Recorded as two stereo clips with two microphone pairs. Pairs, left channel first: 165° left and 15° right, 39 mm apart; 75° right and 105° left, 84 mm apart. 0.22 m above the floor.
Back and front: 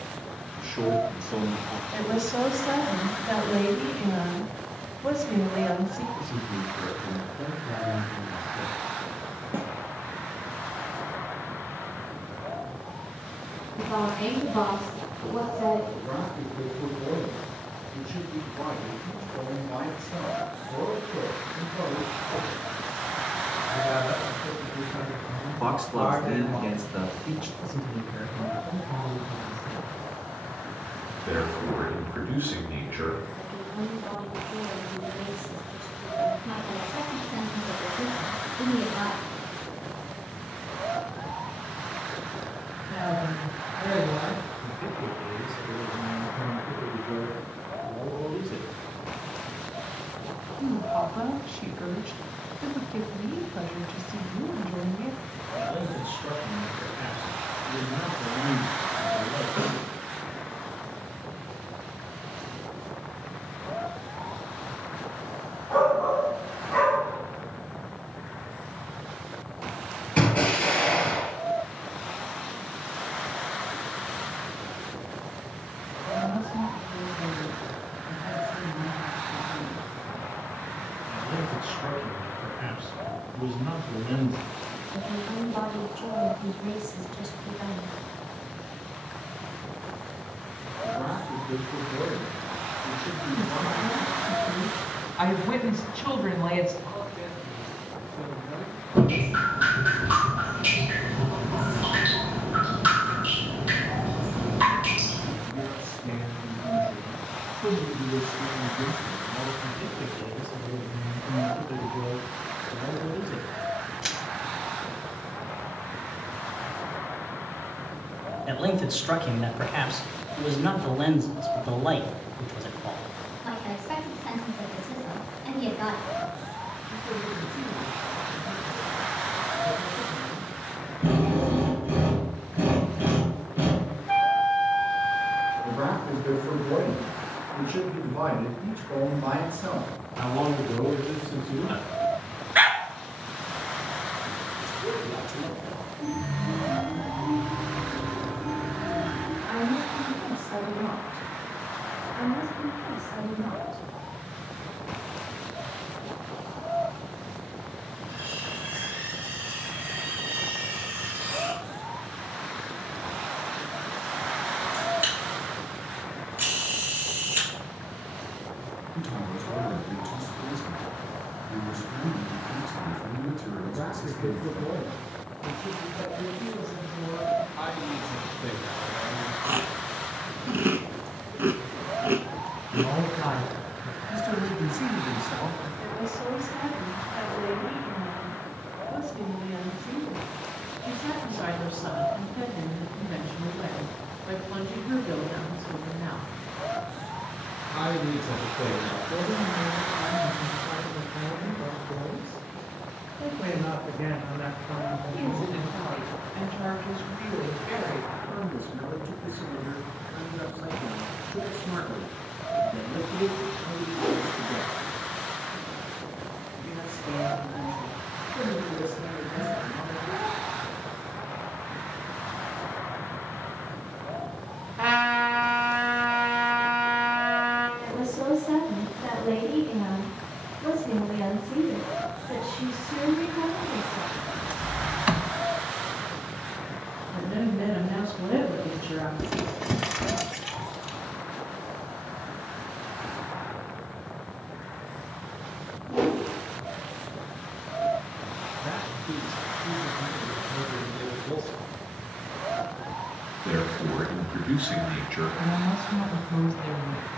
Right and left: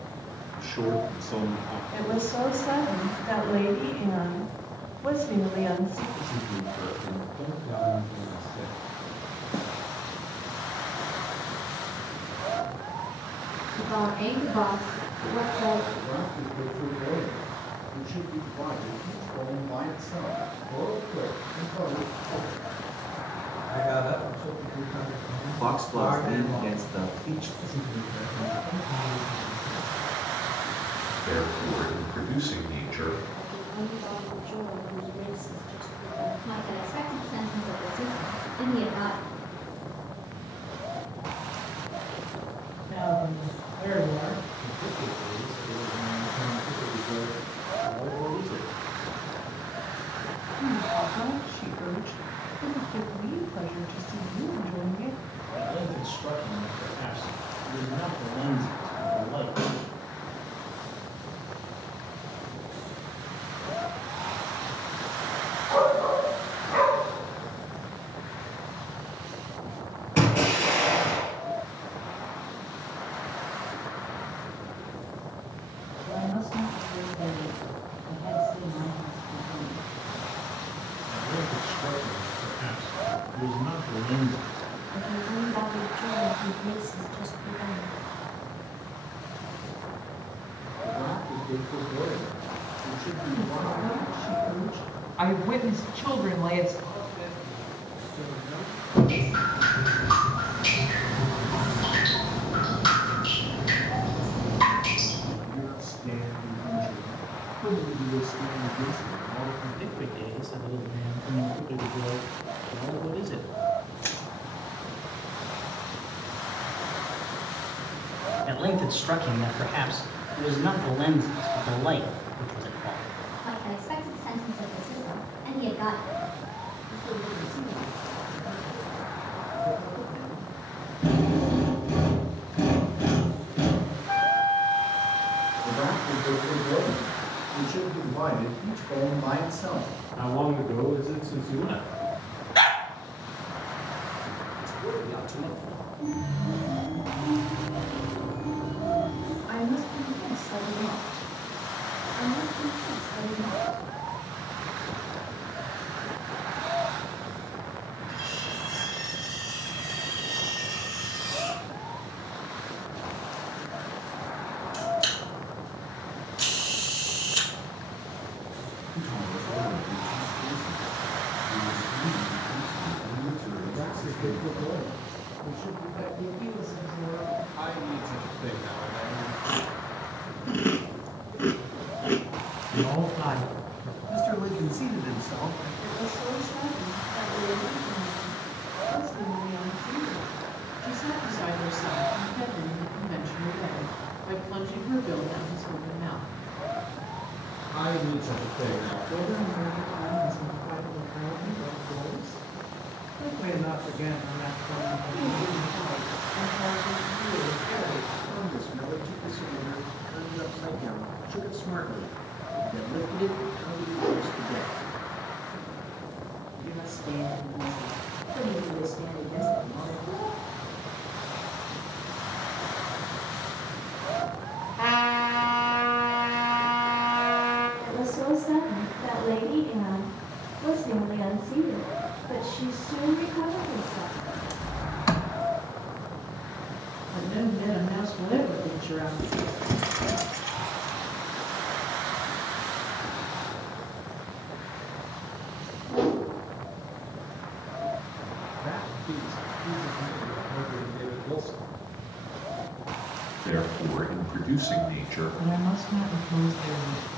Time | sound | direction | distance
0.6 | a man speaking | straight ahead | 1.0 m
1.9 | a woman speaking | 90° right | 1.3 m
6.1 | a man speaking | 100° right | 2 m
9.5 | a snare drum | 35° right | 1.4 m
13.8 | a woman speaking | 135° right | 2 m
15.9 | a man speaking | 115° right | 3.5 m
22.3 | a whoosh | 40° right | 3.5 m
23.7 | a man speaking | 115° right | 1.7 m
25.6 | a man speaking | 20° right | 1.5 m
27.6 | a man speaking | 120° right | 2.5 m
31.3 | a man speaking | 25° right | 2.5 m
33.4 | a woman speaking | 85° right | 4 m
36.5 | a woman speaking | 80° right | 2.5 m
42.9 | a man speaking | 105° right | 4 m
44.6 | a man speaking | 95° right | 4 m
50.6 | a woman speaking | 40° right | 1.1 m
55.5 | a man speaking | 55° right | 3.5 m
59.6 | a snare drum | 25° right | 2.5 m
65.7 | a shout | 125° right | 1.9 m
70.2 | an explosion | 135° right | 2.0 m
76.1 | a woman speaking | 40° right | 2 m
81.1 | a man speaking | 10° left | 1.3 m
84.9 | a woman speaking | 40° left | 1.7 m
90.8 | a man speaking | 80° right | 2 m
93.2 | a woman speaking | 20° right | 3 m
95.2 | a woman speaking | 140° right | 2 m
96.8 | a man speaking | 95° right | 1.9 m
99.0 | dripping | 60° right | 1.7 m
105.5 | a man speaking | 5° right | 2 m
109.6 | a man speaking | 15° left | 1.2 m
114.0 | crushing | 75° right | 0.6 m
118.5 | a man speaking | 45° left | 1.1 m
123.4 | a woman speaking | 120° right | 1.3 m
126.9 | a man speaking | 20° right | 3 m
131.0 | a drill | 20° right | 3 m
134.1 | a flute | 110° right | 1.5 m
135.6 | a man speaking | 25° right | 2.5 m
140.2 | a man speaking | 30° right | 1.8 m
142.6 | a dog barking | 55° right | 0.9 m
144.6 | a man speaking | 100° right | 1.9 m
146.0 | a chime | 115° right | 4 m
149.5 | a woman speaking | 35° right | 2.5 m
152.2 | a woman speaking | 90° right | 1.2 m
158.1 | cutlery clinking | 35° right | 2.0 m
164.7 | a camera shutter | 45° right | 3 m
168.9 | a man speaking | 110° right | 1.4 m
173.6 | a man speaking | 125° right | 3 m
175.9 | a woman speaking | 120° right | 2 m
177.6 | a man speaking | 115° left | 1.3 m
179.4 | chewing | 15° right | 0.5 m
182.7 | a man speaking | 170° right | 1.3 m
184.1 | a man speaking | 55° right | 1.0 m
185.8 | a woman speaking | 85° right | 2 m
190.8 | a woman speaking | 35° right | 2.5 m
197.7 | a man speaking | 120° right | 1.9 m
199.1 | a woman speaking | 40° right | 3 m
205.1 | a woman speaking | 80° right | 3.5 m
208.1 | a man speaking | 10° right | 2 m
213.9 | a whoosh | 105° right | 1.7 m
216.6 | a man speaking | 45° right | 3 m
220.1 | a child speaking | 95° right | 1.4 m
224.8 | a trumpet | 30° right | 1.7 m
227.8 | a woman speaking | 120° right | 4 m
234.2 | a sliding door | 50° right | 0.7 m
237.1 | a woman speaking | 40° right | 2.5 m
239.2 | crumpling | 60° left | 0.9 m
245.9 | a whoosh | 100° right | 4 m
248.6 | a man speaking | 135° right | 2.5 m
253.4 | a man speaking | 55° right | 1.2 m
255.4 | a woman speaking | 170° right | 1.3 m